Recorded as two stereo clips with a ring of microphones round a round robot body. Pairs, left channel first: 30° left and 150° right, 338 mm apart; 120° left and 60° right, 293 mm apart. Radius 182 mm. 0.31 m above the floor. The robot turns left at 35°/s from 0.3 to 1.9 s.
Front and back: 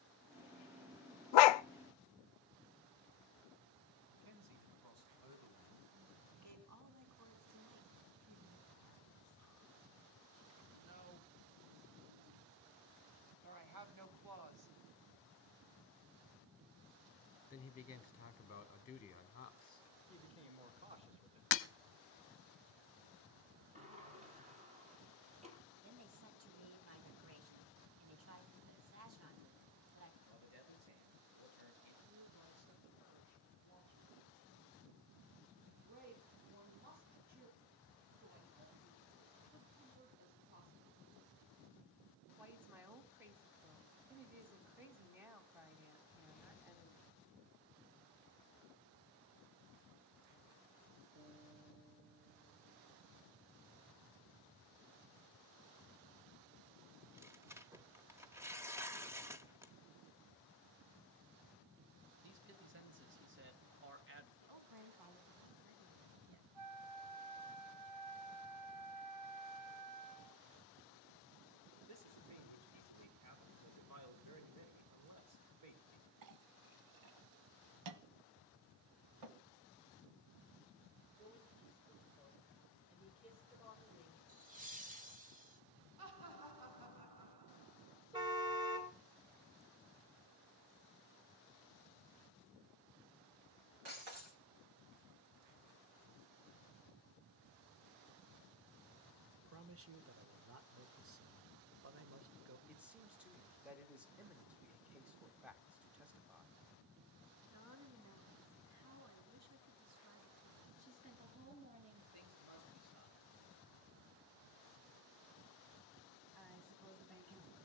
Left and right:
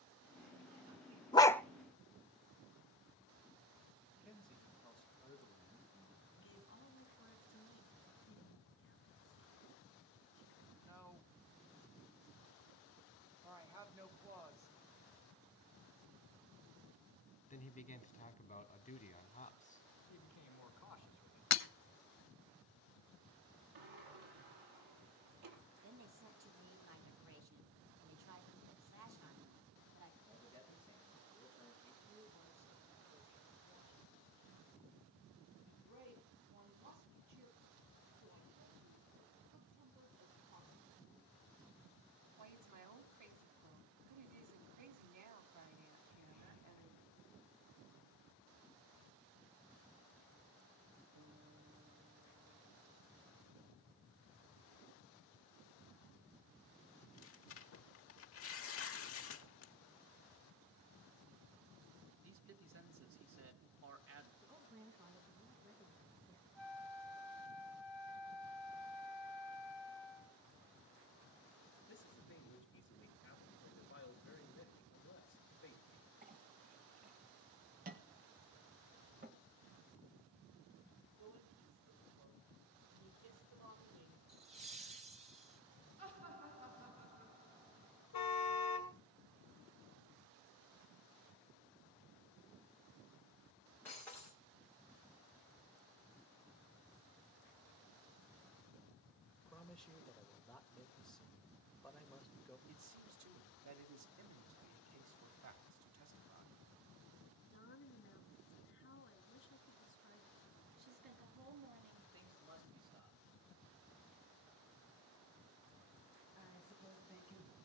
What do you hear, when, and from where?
1.3 s a dog barking: 45° left, 0.6 m; by 1.6 s 35° left, 0.6 m
4.1 s a man speaking: 150° right, 2.5 m
6.3 s a woman speaking: 175° left, 4 m
10.7 s a woman speaking: 140° right, 2.5 m
17.5 s a man speaking: 75° left, 1.4 m
20.1 s a man speaking: 140° left, 3 m
21.5 s breaking glass: 85° left, 1.0 m
23.8 s a sliding door: 80° right, 4 m
25.8 s a woman speaking: 105° right, 3 m
30.3 s a man speaking: 135° right, 5.5 m
32.0 s a woman speaking: 115° right, 6.5 m
35.6 s a woman speaking: 85° right, 10 m
42.4 s a woman speaking: 65° right, 2.5 m
46.0 s a whoosh: 40° right, 4 m
51.1 s a guitar: 70° right, 9.5 m
57.0 s tearing paper: 130° left, 0.9 m
62.2 s a man speaking: 100° right, 1.8 m
64.4 s a woman speaking: 135° right, 3 m
66.5 s a flute: 155° right, 3 m
71.9 s a man speaking: 175° left, 4.5 m
76.2 s a clink: 125° right, 1.4 m
81.2 s a woman speaking: 65° right, 9 m
84.3 s laughter: 105° right, 1.6 m
86.0 s laughter: 135° right, 5 m
88.1 s a car horn: 130° left, 3 m
93.8 s breaking glass: 155° right, 5.5 m
99.3 s a man speaking: 155° right, 1.2 m
102.7 s a man speaking: 65° right, 2 m
107.4 s a woman speaking: 170° left, 2.5 m
110.8 s a woman speaking: 80° right, 5 m
112.1 s a man speaking: 110° right, 7.5 m
116.3 s a woman speaking: 150° right, 3 m